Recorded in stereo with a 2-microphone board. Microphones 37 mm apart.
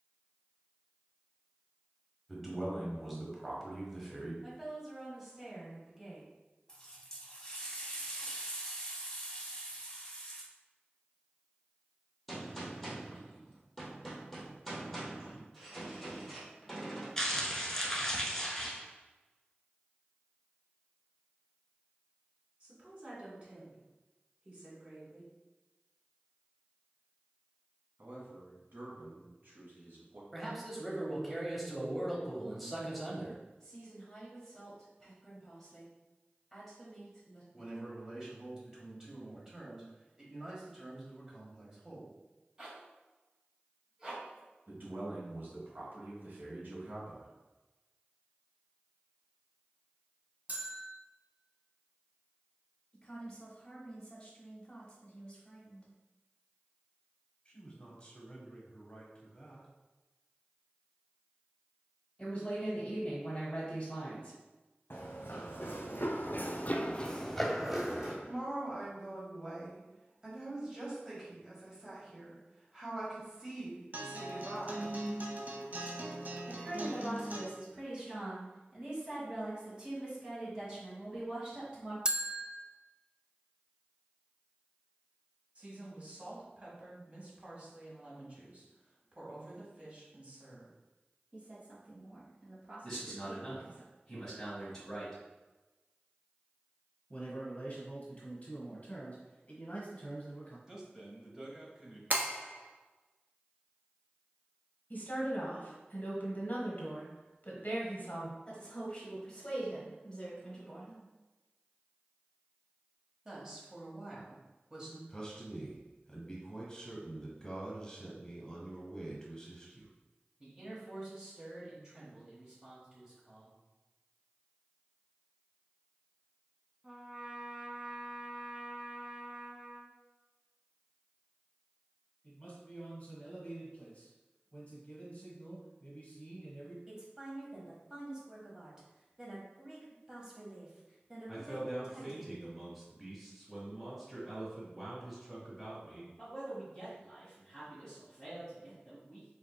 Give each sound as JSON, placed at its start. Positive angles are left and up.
{"t": 2.3, "sound": "a man speaking", "side_deg": -5, "distance_m": 1.1}
{"t": 4.4, "sound": "a woman speaking", "side_deg": -10, "distance_m": 1.5}
{"t": 6.7, "sound": "a running tap", "side_deg": 20, "distance_m": 1.0}
{"t": 12.3, "sound": "a gunshot", "side_deg": 0, "distance_m": 1.9}
{"t": 17.2, "sound": "crumpling", "side_deg": 15, "distance_m": 0.8}
{"t": 22.6, "sound": "a woman speaking", "side_deg": -40, "distance_m": 2.0}
{"t": 28.0, "sound": "a man speaking", "side_deg": -60, "distance_m": 1.8}
{"t": 30.3, "sound": "a man speaking", "side_deg": 0, "distance_m": 0.9}
{"t": 33.6, "sound": "a woman speaking", "side_deg": 5, "distance_m": 1.2}
{"t": 37.5, "sound": "a man speaking", "side_deg": -15, "distance_m": 1.3}
{"t": 42.6, "sound": "a zipper", "side_deg": -25, "distance_m": 1.6}
{"t": 44.7, "sound": "a man speaking", "side_deg": -60, "distance_m": 2.0}
{"t": 50.5, "sound": "a bell", "side_deg": -45, "distance_m": 1.0}
{"t": 52.9, "sound": "a woman speaking", "side_deg": 20, "distance_m": 0.9}
{"t": 57.5, "sound": "a man speaking", "side_deg": 25, "distance_m": 1.2}
{"t": 62.2, "sound": "a woman speaking", "side_deg": 20, "distance_m": 1.5}
{"t": 64.9, "sound": "running footsteps", "side_deg": 75, "distance_m": 1.1}
{"t": 68.2, "sound": "a woman speaking", "side_deg": -20, "distance_m": 1.4}
{"t": 73.9, "sound": "a guitar", "side_deg": -50, "distance_m": 0.7}
{"t": 76.5, "sound": "a woman speaking", "side_deg": -25, "distance_m": 1.8}
{"t": 82.0, "sound": "a bell", "side_deg": -25, "distance_m": 0.6}
{"t": 85.5, "sound": "a woman speaking", "side_deg": -40, "distance_m": 1.4}
{"t": 91.3, "sound": "a woman speaking", "side_deg": -40, "distance_m": 1.8}
{"t": 92.8, "sound": "a man speaking", "side_deg": 5, "distance_m": 1.4}
{"t": 97.1, "sound": "a man speaking", "side_deg": 40, "distance_m": 1.5}
{"t": 100.7, "sound": "a man speaking", "side_deg": -20, "distance_m": 1.0}
{"t": 102.1, "sound": "breaking glass", "side_deg": -55, "distance_m": 1.2}
{"t": 104.9, "sound": "a woman speaking", "side_deg": 45, "distance_m": 1.3}
{"t": 108.5, "sound": "a woman speaking", "side_deg": 20, "distance_m": 1.2}
{"t": 113.2, "sound": "a woman speaking", "side_deg": -20, "distance_m": 1.0}
{"t": 115.1, "sound": "a man speaking", "side_deg": 20, "distance_m": 1.2}
{"t": 120.4, "sound": "a man speaking", "side_deg": -20, "distance_m": 1.2}
{"t": 126.8, "sound": "a trumpet", "side_deg": -10, "distance_m": 0.6}
{"t": 132.2, "sound": "a man speaking", "side_deg": 35, "distance_m": 1.5}
{"t": 136.9, "sound": "a woman speaking", "side_deg": -20, "distance_m": 1.3}
{"t": 141.3, "sound": "a man speaking", "side_deg": -5, "distance_m": 2.0}
{"t": 146.2, "sound": "a man speaking", "side_deg": 10, "distance_m": 1.4}